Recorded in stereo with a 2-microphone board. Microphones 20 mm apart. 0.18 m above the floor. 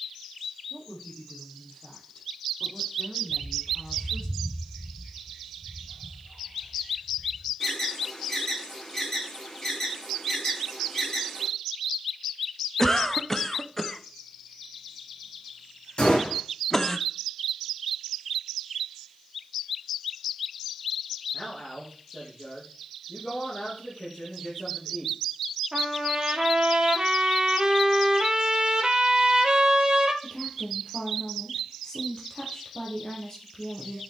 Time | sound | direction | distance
0.7 | a woman speaking | 45° left (ahead or behind) | 6.5 m
3.3 | a bird | 10° right (ahead or behind) | 5 m
7.6 | an alarm | 30° left (ahead or behind) | 8 m
12.8 | a cough | 20° left (ahead or behind) | 1.0 m
16.0 | a gunshot | 50° left (ahead or behind) | 6.5 m
21.3 | a man speaking | 30° left (ahead or behind) | 9 m
25.7 | a trumpet | 35° right (ahead or behind) | 1.9 m
30.2 | a woman speaking | 40° left (ahead or behind) | 4.5 m